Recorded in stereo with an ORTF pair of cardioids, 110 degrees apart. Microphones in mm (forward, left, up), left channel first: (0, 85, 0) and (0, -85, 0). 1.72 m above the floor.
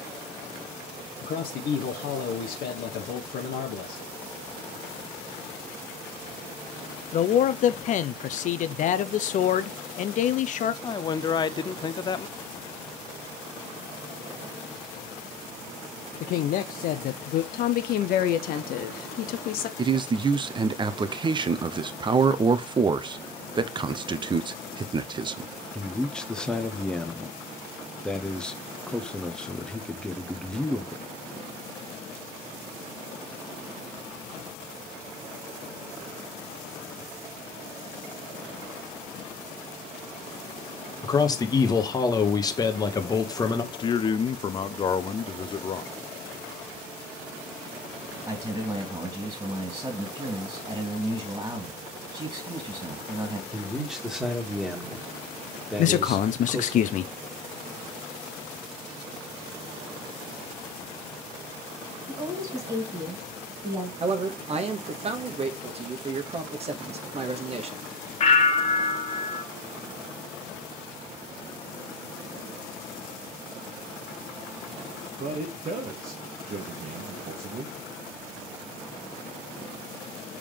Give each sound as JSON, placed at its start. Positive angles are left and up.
{"t": 1.2, "sound": "a man speaking", "azimuth_deg": 65, "distance_m": 1.2}
{"t": 7.1, "sound": "a man speaking", "azimuth_deg": 50, "distance_m": 0.7}
{"t": 10.8, "sound": "a man speaking", "azimuth_deg": 25, "distance_m": 0.6}
{"t": 16.2, "sound": "a man speaking", "azimuth_deg": 60, "distance_m": 0.6}
{"t": 17.5, "sound": "a woman speaking", "azimuth_deg": 65, "distance_m": 0.8}
{"t": 19.8, "sound": "a man speaking", "azimuth_deg": -30, "distance_m": 0.7}
{"t": 25.7, "sound": "a man speaking", "azimuth_deg": 5, "distance_m": 0.9}
{"t": 41.0, "sound": "a man speaking", "azimuth_deg": 20, "distance_m": 1.2}
{"t": 43.7, "sound": "a man speaking", "azimuth_deg": 30, "distance_m": 0.6}
{"t": 48.3, "sound": "a man speaking", "azimuth_deg": -25, "distance_m": 2.5}
{"t": 53.5, "sound": "a man speaking", "azimuth_deg": -5, "distance_m": 1.8}
{"t": 55.8, "sound": "a man speaking", "azimuth_deg": 50, "distance_m": 0.7}
{"t": 62.1, "sound": "a woman speaking", "azimuth_deg": -20, "distance_m": 2.5}
{"t": 64.0, "sound": "a man speaking", "azimuth_deg": -35, "distance_m": 1.2}
{"t": 68.2, "sound": "a bell", "azimuth_deg": 40, "distance_m": 1.1}
{"t": 75.2, "sound": "a man speaking", "azimuth_deg": -45, "distance_m": 1.2}